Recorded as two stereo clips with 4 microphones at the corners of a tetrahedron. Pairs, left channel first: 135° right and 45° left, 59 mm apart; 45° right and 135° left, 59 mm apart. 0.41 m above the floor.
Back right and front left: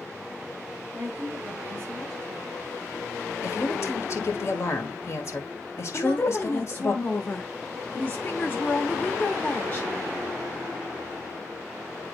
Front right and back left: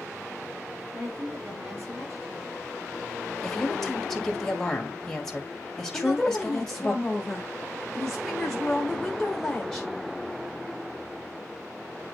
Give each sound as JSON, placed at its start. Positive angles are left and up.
{"t": 0.9, "sound": "a woman speaking", "azimuth_deg": 105, "distance_m": 6.5}
{"t": 3.4, "sound": "a woman speaking", "azimuth_deg": -130, "distance_m": 1.6}
{"t": 5.9, "sound": "a woman speaking", "azimuth_deg": -125, "distance_m": 1.2}